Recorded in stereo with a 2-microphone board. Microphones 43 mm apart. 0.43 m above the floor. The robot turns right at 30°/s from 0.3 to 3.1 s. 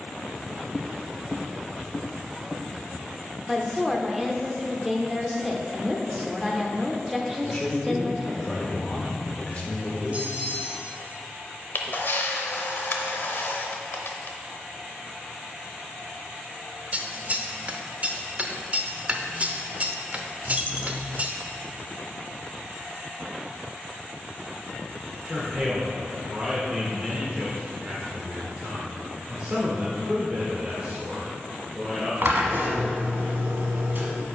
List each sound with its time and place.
0.7 s footsteps: 25° left (ahead or behind), 0.6 m
3.5 s a woman speaking: 5° right (ahead or behind), 0.8 m
7.4 s a man speaking: 30° left (ahead or behind), 1.3 m
10.1 s a bell: 30° right (ahead or behind), 2.5 m
11.8 s a camera shutter: 60° left (ahead or behind), 0.8 m
16.9 s scissors: 35° right (ahead or behind), 0.6 m
20.5 s a dropped coin: 35° right (ahead or behind), 0.6 m
25.2 s a man speaking: 20° right (ahead or behind), 1.6 m
32.2 s a drill: 55° right (ahead or behind), 1.4 m